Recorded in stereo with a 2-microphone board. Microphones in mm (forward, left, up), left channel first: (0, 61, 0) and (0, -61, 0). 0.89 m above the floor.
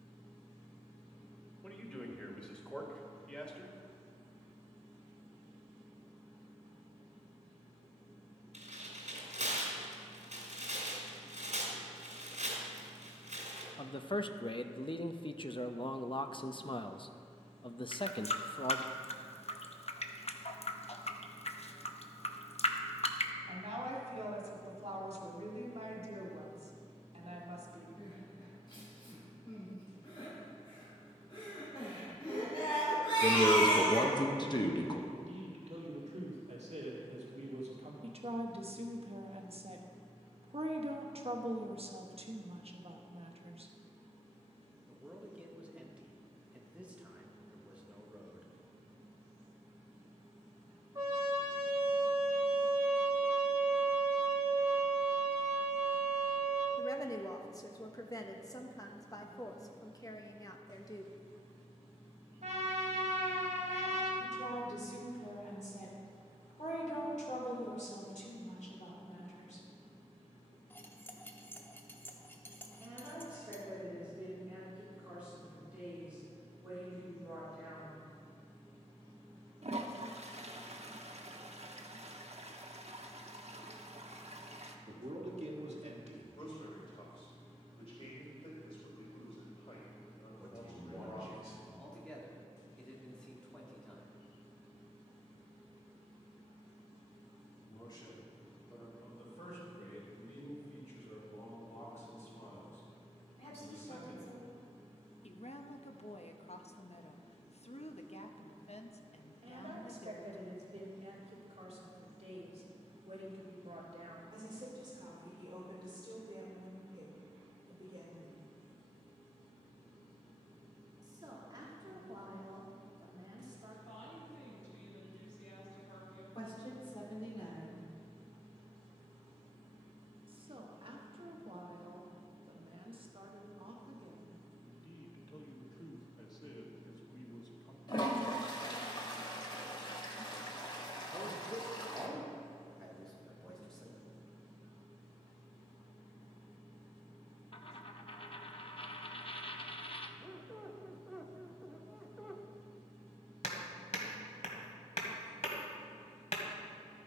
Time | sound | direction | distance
1.6 | a man speaking | 10° left (ahead or behind) | 1.5 m
8.5 | tearing paper | 80° right | 2.5 m
13.8 | a man speaking | 45° left (ahead or behind) | 0.5 m
17.9 | a running tap | 60° left (ahead or behind) | 0.6 m
23.5 | a woman speaking | 60° right (ahead or behind) | 1.6 m
28.0 | crying | 40° left (ahead or behind) | 3 m
33.2 | a man speaking | 40° left (ahead or behind) | 1.0 m
35.1 | a man speaking | 65° right (ahead or behind) | 1.8 m
38.0 | a woman speaking | 55° right (ahead or behind) | 1.0 m
44.9 | a man speaking | 10° right (ahead or behind) | 1.3 m
51.0 | a trumpet | 25° right (ahead or behind) | 2.5 m
56.8 | a woman speaking | 30° left (ahead or behind) | 0.9 m
62.4 | a trumpet | 75° right (ahead or behind) | 2.5 m
64.2 | a woman speaking | 80° left | 3 m
70.7 | cutlery clinking | 15° left (ahead or behind) | 0.8 m
72.8 | a woman speaking | 10° right (ahead or behind) | 4 m
79.6 | a toilet flushing | 60° right (ahead or behind) | 0.7 m
84.9 | a man speaking | 65° right (ahead or behind) | 1.9 m
86.3 | a man speaking | 50° left (ahead or behind) | 3.5 m
90.4 | a man speaking | 10° right (ahead or behind) | 3.5 m
91.8 | a man speaking | 10° left (ahead or behind) | 2 m
97.6 | a man speaking | 35° left (ahead or behind) | 3 m
99.0 | a man speaking | 75° left (ahead or behind) | 4 m
103.4 | a woman speaking | 60° left (ahead or behind) | 2.5 m
105.2 | a woman speaking | 60° left (ahead or behind) | 0.7 m
109.4 | a woman speaking | 60° right (ahead or behind) | 2 m
114.3 | a woman speaking | 35° right (ahead or behind) | 3 m
121.0 | a woman speaking | 35° right (ahead or behind) | 1.5 m
123.8 | a woman speaking | 80° left | 4.5 m
126.3 | a woman speaking | 50° left (ahead or behind) | 2.5 m
130.3 | a woman speaking | 45° right (ahead or behind) | 1.2 m
134.6 | a man speaking | 35° left (ahead or behind) | 1.1 m
137.9 | a toilet flushing | 40° left (ahead or behind) | 1.2 m
141.1 | a man speaking | 5° left (ahead or behind) | 3 m
147.5 | a dropped coin | 45° left (ahead or behind) | 0.5 m
150.2 | a squeak | centre (ahead or behind) | 0.9 m
153.4 | hammering | 70° left (ahead or behind) | 1.5 m